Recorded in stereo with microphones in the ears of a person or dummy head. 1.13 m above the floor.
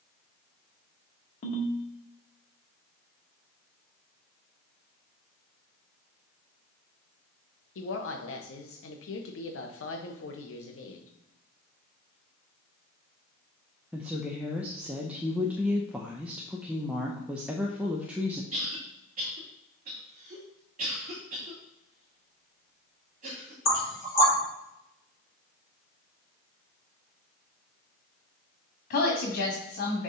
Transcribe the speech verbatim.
He wore eyeglasses and appeared to be about five and forty years of age. And Sir Gaheris said he would be advised, for King Mark was ever full of treason. Poet suggests some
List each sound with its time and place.
1.4 s a ringtone: 40° left (ahead or behind), 1.4 m
7.8 s a woman speaking: 70° left (ahead or behind), 0.9 m
13.9 s a woman speaking: 10° right (ahead or behind), 0.6 m
18.5 s a cough: 45° right (ahead or behind), 2.5 m
23.6 s knocking: 20° left (ahead or behind), 3 m
28.9 s a woman speaking: 50° left (ahead or behind), 1.9 m